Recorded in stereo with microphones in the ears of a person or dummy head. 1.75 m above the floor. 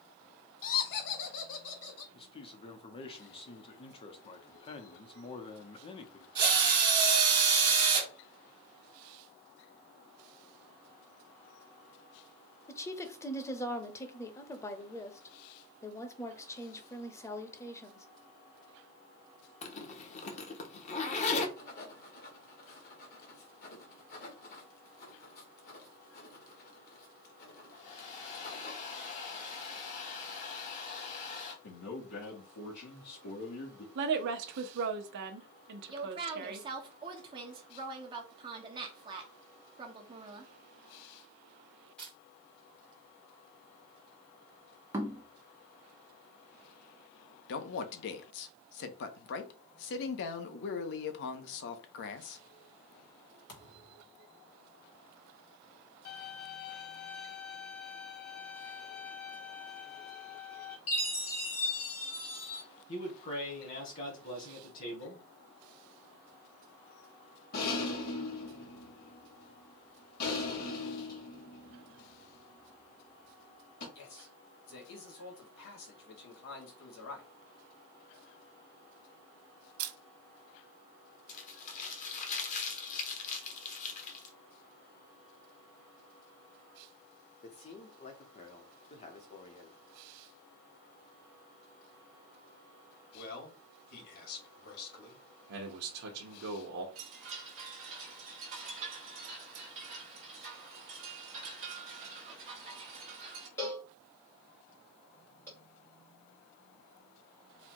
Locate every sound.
0.6 s laughter: 40° left (ahead or behind), 1.0 m; by 2.0 s 80° left, 1.9 m
2.1 s a man speaking: 35° left (ahead or behind), 0.7 m
6.3 s a drill: 20° right (ahead or behind), 1.9 m
12.7 s a woman speaking: 15° left (ahead or behind), 0.7 m
19.6 s a zipper: 35° left (ahead or behind), 1.1 m
21.6 s writing: 55° left (ahead or behind), 1.7 m
27.7 s a hair dryer: 40° left (ahead or behind), 2.5 m
31.6 s a man speaking: 65° left (ahead or behind), 1.3 m
34.0 s a woman speaking: 65° right (ahead or behind), 0.8 m
35.9 s a woman speaking: 25° right (ahead or behind), 1.1 m
42.0 s a camera shutter: 10° left (ahead or behind), 0.6 m
44.9 s knocking: 10° right (ahead or behind), 0.6 m
47.5 s a man speaking: 55° left (ahead or behind), 0.8 m
53.5 s a thud: 60° left (ahead or behind), 2 m
56.0 s a violin: 45° left (ahead or behind), 1.8 m
60.9 s a chime: 80° left, 2.5 m
62.9 s a man speaking: 40° left (ahead or behind), 1.7 m
67.5 s a rattle: 55° left (ahead or behind), 2 m
74.0 s a man speaking: 60° left (ahead or behind), 1.5 m
79.8 s a camera shutter: 60° right (ahead or behind), 1.0 m
81.3 s crumpling: 45° left (ahead or behind), 1.3 m
87.4 s a man speaking: 30° left (ahead or behind), 0.9 m
93.1 s a man speaking: 55° left (ahead or behind), 2 m
95.5 s a man speaking: 80° right, 0.9 m
97.0 s a chime: 30° right (ahead or behind), 1.2 m
103.6 s a cowbell: 15° left (ahead or behind), 0.9 m